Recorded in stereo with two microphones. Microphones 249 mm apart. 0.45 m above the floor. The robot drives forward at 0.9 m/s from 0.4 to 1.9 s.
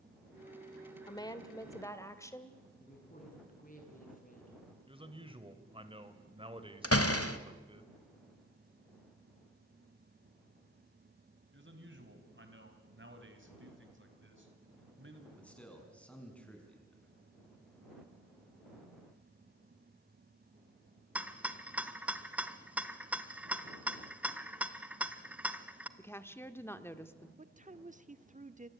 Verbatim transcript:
A man commits a bad action? It is unusual, I know, nowadays. It is unusual, I know, nowadays to do things like this. Minimal. But still, some truth in them. The cashier did not notice them. What time was he through, did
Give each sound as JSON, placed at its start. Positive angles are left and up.
{"t": 1.1, "sound": "a woman speaking", "side_deg": 15, "distance_m": 1.4}
{"t": 2.8, "sound": "a woman speaking", "side_deg": 35, "distance_m": 6.0}
{"t": 4.9, "sound": "a man speaking", "side_deg": -20, "distance_m": 2.0}
{"t": 6.8, "sound": "a door slam", "side_deg": 70, "distance_m": 1.4}
{"t": 11.5, "sound": "a man speaking", "side_deg": -50, "distance_m": 4.0}
{"t": 15.4, "sound": "a man speaking", "side_deg": 5, "distance_m": 5.5}
{"t": 21.1, "sound": "a rattle", "side_deg": -5, "distance_m": 1.2}
{"t": 26.0, "sound": "a woman speaking", "side_deg": 10, "distance_m": 1.2}
{"t": 27.4, "sound": "a woman speaking", "side_deg": -30, "distance_m": 1.0}